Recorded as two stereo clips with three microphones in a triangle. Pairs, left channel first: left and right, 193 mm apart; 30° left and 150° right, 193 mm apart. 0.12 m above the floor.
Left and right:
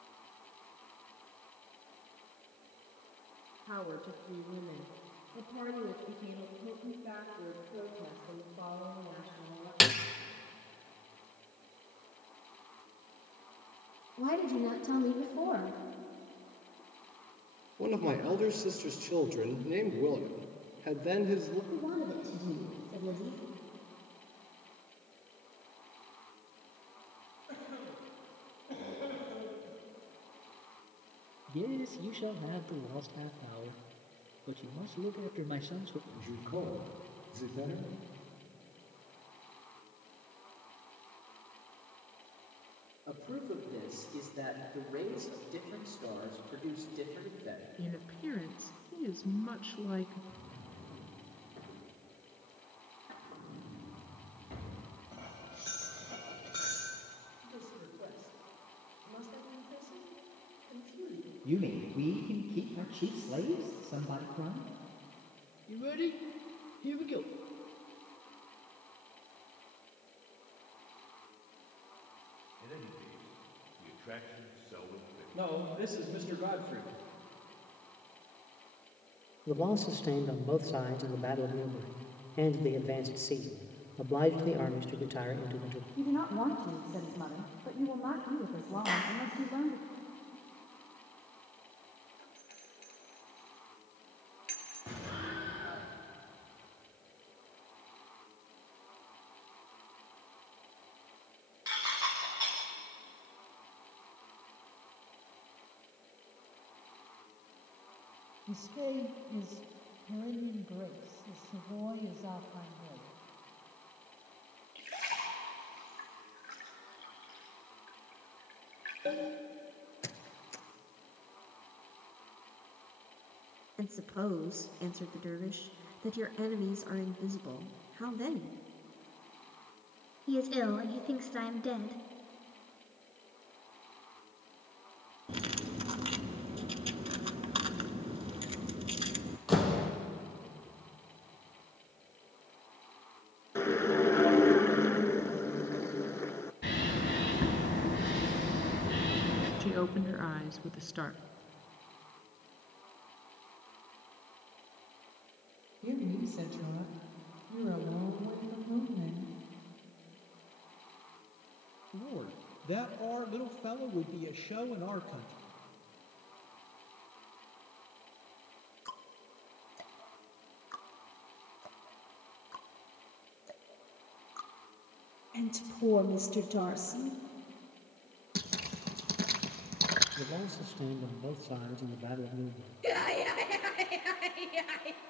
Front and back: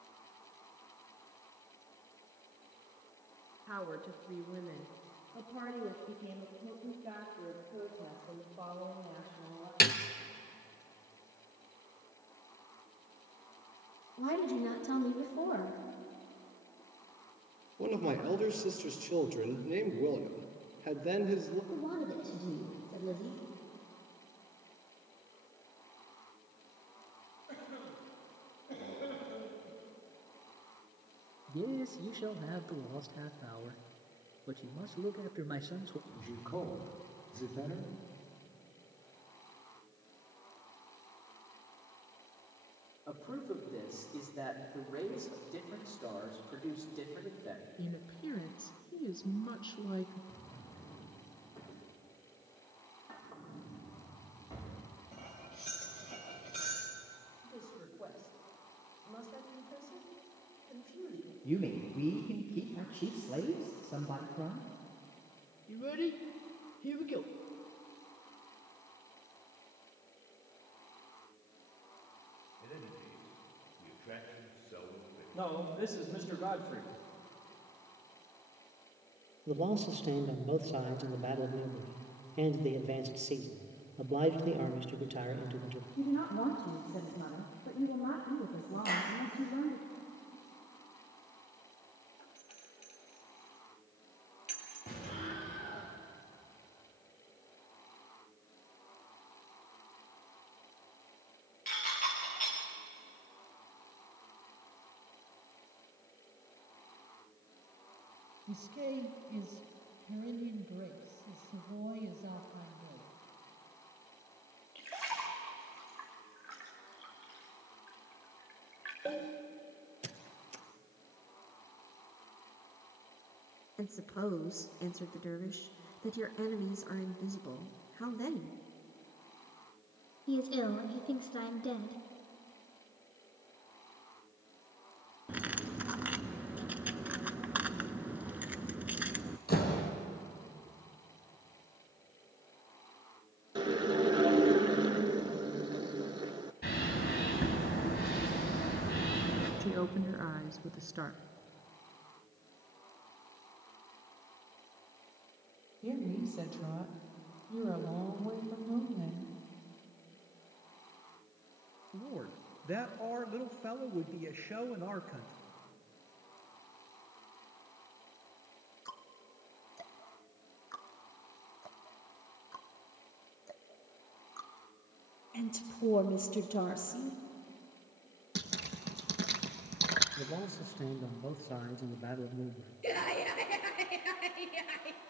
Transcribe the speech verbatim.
Power to free women, a party which became a potent factor of protest in the following national election. Why did you not tell me before? One of my elder sister's children, named William, had then his... Who wanted it to do, said Lizzie. Yes, you shall have the lost half hour, but you must look after my son's... You called. Is it better? A proof of this is that the rays of different stars produce different effects. In appearance, he is much like... This request. Must I confess it? Confusing. You mean we can keep our chief slaves? Somebody cried. You ready? Here we go. In any case, the attraction seldom fails. No, this is Mister Godfrey. The loss sustained on both sides in the Battle of Newbury and the advanced siege obliged the armies to retire into winter. You do not want to, said his mother, but you will not be with us long unless you learn to... Biscay is Carillion Grace, as Savoy is Alpine Road. And suppose, answered the dervish, that your enemies are invisible. How then? He is ill, and he thinks that I am dead. She opened her eyes with a start. Dear me, said Trot, you're a long way from home then. Lord, that our little fellow would be a show in our country. And poor Mister Darcy. The loss sustained on both sides in the Battle of Newbury.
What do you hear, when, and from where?
3.7 s a woman speaking: 75° right, 1.7 m; by 9.7 s 70° right, 4.5 m
9.8 s a snare drum: straight ahead, 1.5 m
14.2 s a woman speaking: 50° left, 4.5 m
17.8 s a man speaking: 115° right, 2 m
21.7 s a woman speaking: 35° right, 5 m
27.5 s a cough: 55° left, 7.5 m
31.5 s a man speaking: 90° right, 1.4 m
36.1 s a man speaking: 55° right, 5 m
43.1 s a man speaking: 50° right, 5.5 m
47.8 s a woman speaking: 20° left, 1.3 m
50.3 s a drawer: 40° right, 8 m
55.1 s cutlery clinking: 20° right, 8 m
57.4 s a woman speaking: 55° right, 6.5 m
61.4 s a man speaking: 50° right, 3 m
65.7 s a child speaking: 70° left, 2.5 m
72.6 s a man speaking: 5° right, 8.5 m
75.3 s a man speaking: 45° right, 5.5 m
79.5 s a man speaking: 165° left, 2.5 m
86.0 s a woman speaking: 10° left, 3.5 m
88.8 s a clap: straight ahead, 4 m
92.2 s a doorbell: 75° left, 3.5 m
94.9 s an explosion: 15° right, 6.5 m
101.7 s dishes clattering: 20° right, 8 m
108.5 s a man speaking: 165° right, 2.5 m
114.8 s a splash: 55° right, 7 m
120.0 s a squeak: 165° left, 1.2 m
123.8 s a woman speaking: 30° right, 1.4 m
130.3 s a woman speaking: 10° left, 1.4 m
135.3 s cutlery clinking: 75° right, 0.7 m
139.5 s a door slam: straight ahead, 3.5 m
143.6 s a whoosh: 160° left, 0.6 m
146.6 s a bird: 60° left, 7 m
149.6 s a woman speaking: 175° right, 1.0 m
155.8 s a woman speaking: 70° right, 4.5 m
161.9 s a man speaking: 135° left, 1.5 m
168.8 s ticking: 45° left, 1.2 m
175.3 s a woman speaking: 65° left, 2.5 m
178.3 s dripping: 125° right, 1.3 m
180.2 s a man speaking: 45° right, 2 m
182.8 s laughter: straight ahead, 2 m